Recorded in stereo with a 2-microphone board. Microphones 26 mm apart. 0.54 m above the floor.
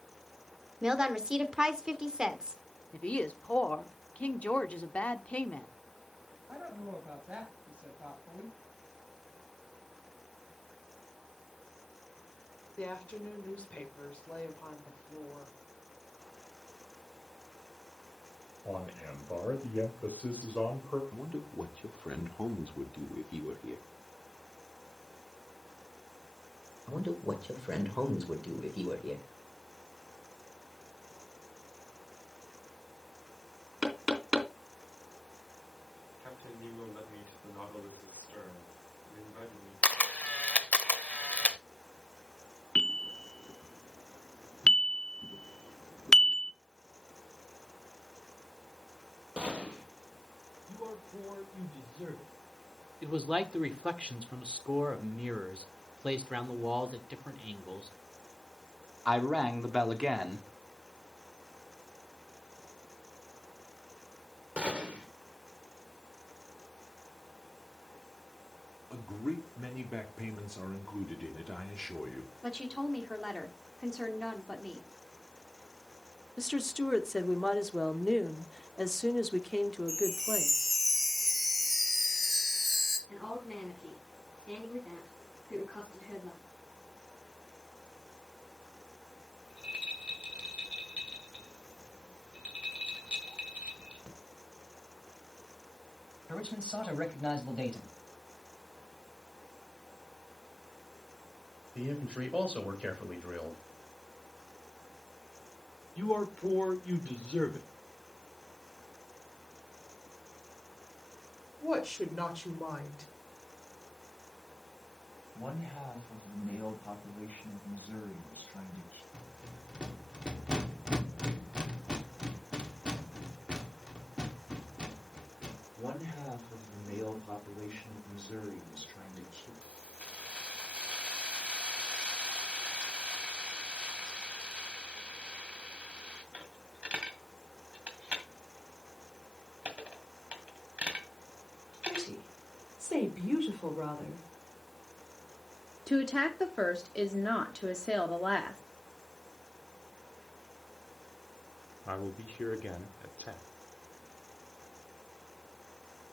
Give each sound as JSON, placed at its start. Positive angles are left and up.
{"t": 0.8, "sound": "a woman speaking", "side_deg": -30, "distance_m": 1.2}
{"t": 2.9, "sound": "a woman speaking", "side_deg": 50, "distance_m": 0.9}
{"t": 6.5, "sound": "a woman speaking", "side_deg": -55, "distance_m": 3.5}
{"t": 12.8, "sound": "a woman speaking", "side_deg": 50, "distance_m": 1.9}
{"t": 18.6, "sound": "a man speaking", "side_deg": 45, "distance_m": 1.9}
{"t": 21.1, "sound": "a man speaking", "side_deg": 40, "distance_m": 1.0}
{"t": 26.9, "sound": "a man speaking", "side_deg": -20, "distance_m": 2.0}
{"t": 33.8, "sound": "knocking", "side_deg": -25, "distance_m": 3.5}
{"t": 36.2, "sound": "a man speaking", "side_deg": 70, "distance_m": 4.5}
{"t": 39.8, "sound": "a camera shutter", "side_deg": 60, "distance_m": 0.5}
{"t": 42.8, "sound": "a bell", "side_deg": 25, "distance_m": 0.5}
{"t": 49.4, "sound": "a gunshot", "side_deg": -50, "distance_m": 2.5}
{"t": 50.7, "sound": "a man speaking", "side_deg": -45, "distance_m": 2.0}
{"t": 53.0, "sound": "a man speaking", "side_deg": -45, "distance_m": 1.0}
{"t": 59.0, "sound": "a man speaking", "side_deg": -35, "distance_m": 1.2}
{"t": 64.6, "sound": "a gunshot", "side_deg": -50, "distance_m": 1.9}
{"t": 68.9, "sound": "a man speaking", "side_deg": -5, "distance_m": 1.0}
{"t": 72.4, "sound": "a woman speaking", "side_deg": -25, "distance_m": 1.4}
{"t": 76.4, "sound": "a woman speaking", "side_deg": 15, "distance_m": 0.9}
{"t": 79.9, "sound": "a chime", "side_deg": -5, "distance_m": 1.9}
{"t": 83.1, "sound": "a woman speaking", "side_deg": 35, "distance_m": 4.0}
{"t": 89.5, "sound": "a rattle", "side_deg": -50, "distance_m": 2.0}
{"t": 96.3, "sound": "a man speaking", "side_deg": 35, "distance_m": 3.0}
{"t": 101.8, "sound": "a man speaking", "side_deg": -45, "distance_m": 2.5}
{"t": 106.0, "sound": "a man speaking", "side_deg": 55, "distance_m": 1.7}
{"t": 111.6, "sound": "a woman speaking", "side_deg": -20, "distance_m": 2.0}
{"t": 115.3, "sound": "a man speaking", "side_deg": 70, "distance_m": 3.5}
{"t": 119.1, "sound": "a rattle", "side_deg": -35, "distance_m": 1.6}
{"t": 125.8, "sound": "a man speaking", "side_deg": 30, "distance_m": 6.0}
{"t": 129.6, "sound": "keys jangling", "side_deg": -50, "distance_m": 1.9}
{"t": 136.3, "sound": "a dropped coin", "side_deg": -50, "distance_m": 1.8}
{"t": 141.9, "sound": "a woman speaking", "side_deg": 15, "distance_m": 1.6}
{"t": 145.9, "sound": "a woman speaking", "side_deg": 20, "distance_m": 0.9}
{"t": 151.8, "sound": "a man speaking", "side_deg": 45, "distance_m": 1.0}